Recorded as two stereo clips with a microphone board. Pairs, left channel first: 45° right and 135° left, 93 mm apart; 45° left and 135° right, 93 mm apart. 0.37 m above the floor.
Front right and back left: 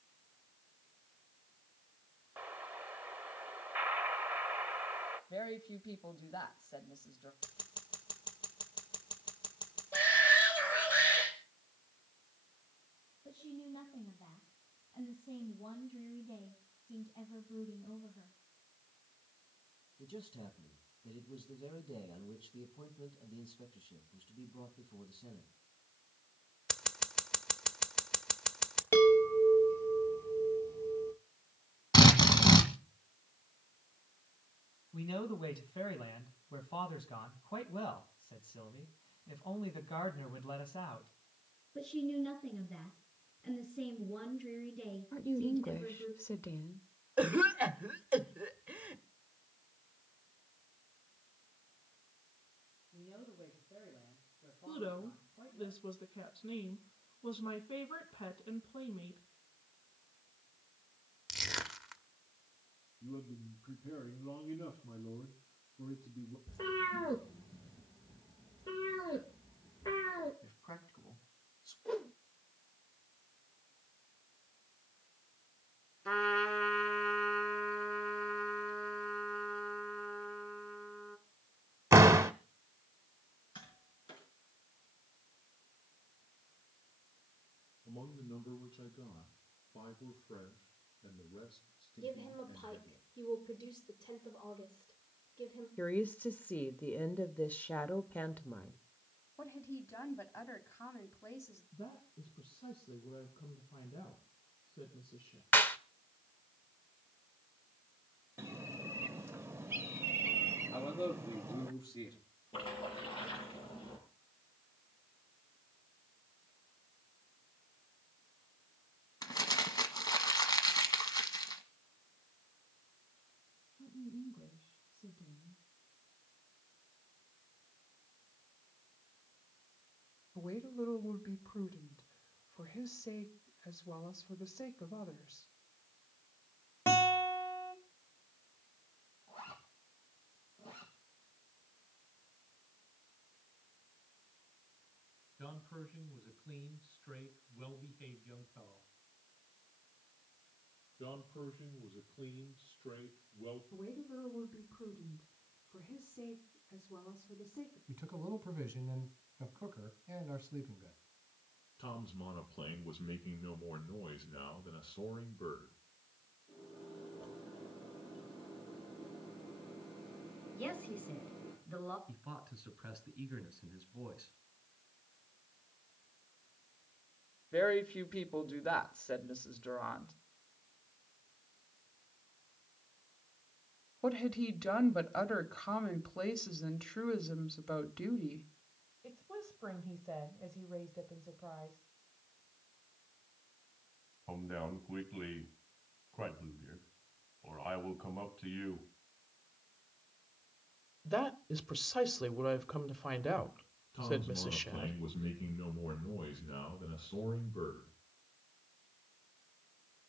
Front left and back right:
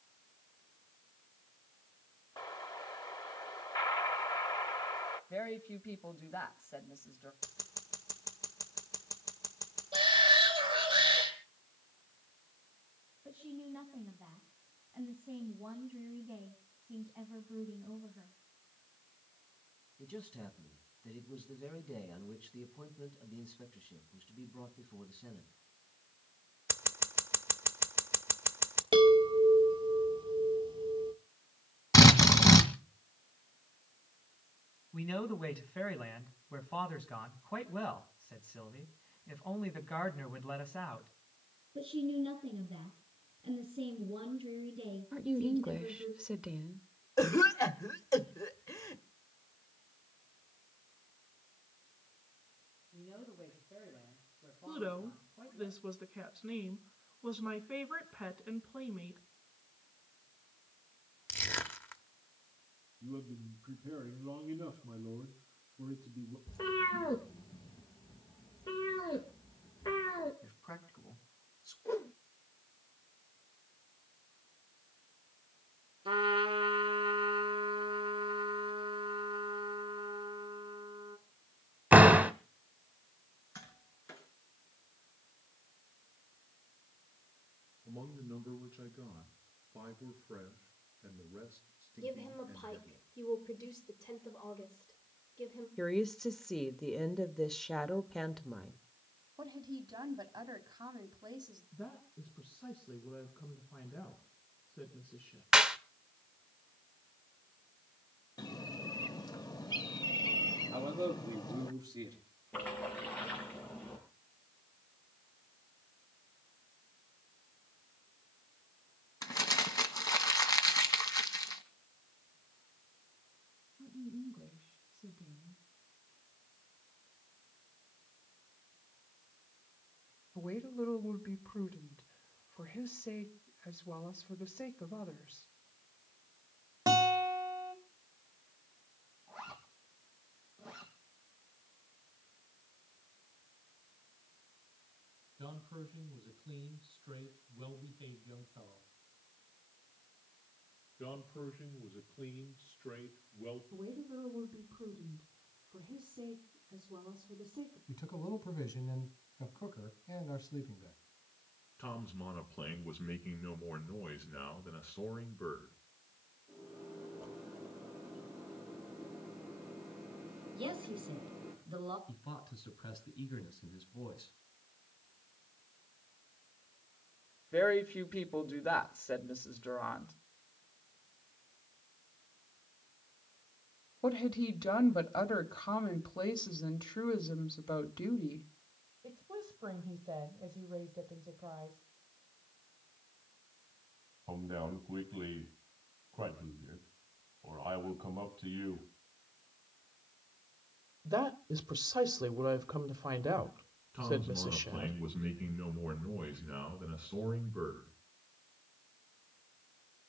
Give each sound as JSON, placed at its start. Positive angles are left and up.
{"t": 2.4, "sound": "an explosion", "azimuth_deg": 70, "distance_m": 0.8}
{"t": 5.3, "sound": "a woman speaking", "azimuth_deg": -15, "distance_m": 1.7}
{"t": 7.4, "sound": "scissors", "azimuth_deg": -5, "distance_m": 2.0}
{"t": 9.9, "sound": "a shout", "azimuth_deg": -110, "distance_m": 6.5}
{"t": 13.2, "sound": "a woman speaking", "azimuth_deg": -65, "distance_m": 3.5}
{"t": 20.0, "sound": "a man speaking", "azimuth_deg": -30, "distance_m": 3.0}
{"t": 26.7, "sound": "scissors", "azimuth_deg": -120, "distance_m": 0.7}
{"t": 28.9, "sound": "a chime", "azimuth_deg": -110, "distance_m": 2.0}
{"t": 31.9, "sound": "a drill", "azimuth_deg": -5, "distance_m": 2.0}
{"t": 34.9, "sound": "a man speaking", "azimuth_deg": -30, "distance_m": 3.0}
{"t": 41.8, "sound": "a woman speaking", "azimuth_deg": -120, "distance_m": 5.5}
{"t": 45.1, "sound": "a woman speaking", "azimuth_deg": -65, "distance_m": 0.9}
{"t": 47.2, "sound": "a cough", "azimuth_deg": 70, "distance_m": 1.1}
{"t": 52.9, "sound": "a man speaking", "azimuth_deg": -40, "distance_m": 9.5}
{"t": 54.7, "sound": "a woman speaking", "azimuth_deg": -50, "distance_m": 3.0}
{"t": 61.3, "sound": "crushing", "azimuth_deg": 50, "distance_m": 1.1}
{"t": 63.0, "sound": "a man speaking", "azimuth_deg": -85, "distance_m": 3.0}
{"t": 66.5, "sound": "a cat meowing", "azimuth_deg": 0, "distance_m": 2.5}
{"t": 70.4, "sound": "a man speaking", "azimuth_deg": 0, "distance_m": 3.5}
{"t": 71.8, "sound": "a whoosh", "azimuth_deg": 30, "distance_m": 0.6}
{"t": 76.0, "sound": "a trumpet", "azimuth_deg": -125, "distance_m": 1.5}
{"t": 81.9, "sound": "a door slam", "azimuth_deg": 165, "distance_m": 1.1}
{"t": 83.5, "sound": "tapping", "azimuth_deg": -10, "distance_m": 5.0}
{"t": 87.8, "sound": "a man speaking", "azimuth_deg": -65, "distance_m": 5.0}
{"t": 92.0, "sound": "a woman speaking", "azimuth_deg": -5, "distance_m": 8.5}
{"t": 95.8, "sound": "a woman speaking", "azimuth_deg": -30, "distance_m": 0.8}
{"t": 99.4, "sound": "a woman speaking", "azimuth_deg": -100, "distance_m": 2.5}
{"t": 101.7, "sound": "a woman speaking", "azimuth_deg": -30, "distance_m": 4.0}
{"t": 105.5, "sound": "a clap", "azimuth_deg": -65, "distance_m": 1.0}
{"t": 108.4, "sound": "a bird", "azimuth_deg": 80, "distance_m": 0.5}
{"t": 110.7, "sound": "a man speaking", "azimuth_deg": -85, "distance_m": 6.5}
{"t": 112.5, "sound": "a splash", "azimuth_deg": -25, "distance_m": 8.5}
{"t": 119.2, "sound": "crumpling", "azimuth_deg": 0, "distance_m": 1.4}
{"t": 123.8, "sound": "a woman speaking", "azimuth_deg": -50, "distance_m": 3.0}
{"t": 130.3, "sound": "a woman speaking", "azimuth_deg": -10, "distance_m": 1.8}
{"t": 136.9, "sound": "a guitar", "azimuth_deg": -100, "distance_m": 2.0}
{"t": 139.3, "sound": "a zipper", "azimuth_deg": -50, "distance_m": 4.0}
{"t": 145.4, "sound": "a man speaking", "azimuth_deg": -120, "distance_m": 4.0}
{"t": 151.0, "sound": "a man speaking", "azimuth_deg": -20, "distance_m": 5.5}
{"t": 153.7, "sound": "a woman speaking", "azimuth_deg": -105, "distance_m": 3.0}
{"t": 157.9, "sound": "a man speaking", "azimuth_deg": 70, "distance_m": 2.5}
{"t": 161.8, "sound": "a man speaking", "azimuth_deg": -20, "distance_m": 3.5}
{"t": 166.5, "sound": "a microwave", "azimuth_deg": -55, "distance_m": 9.0}
{"t": 170.6, "sound": "a woman speaking", "azimuth_deg": -115, "distance_m": 3.5}
{"t": 172.1, "sound": "a man speaking", "azimuth_deg": 60, "distance_m": 3.5}
{"t": 177.5, "sound": "a woman speaking", "azimuth_deg": 15, "distance_m": 1.2}
{"t": 184.0, "sound": "a woman speaking", "azimuth_deg": 40, "distance_m": 1.4}
{"t": 189.0, "sound": "a woman speaking", "azimuth_deg": -125, "distance_m": 2.0}
{"t": 194.3, "sound": "a man speaking", "azimuth_deg": -120, "distance_m": 3.0}
{"t": 201.1, "sound": "a woman speaking", "azimuth_deg": -130, "distance_m": 1.1}
{"t": 203.9, "sound": "a man speaking", "azimuth_deg": -60, "distance_m": 4.0}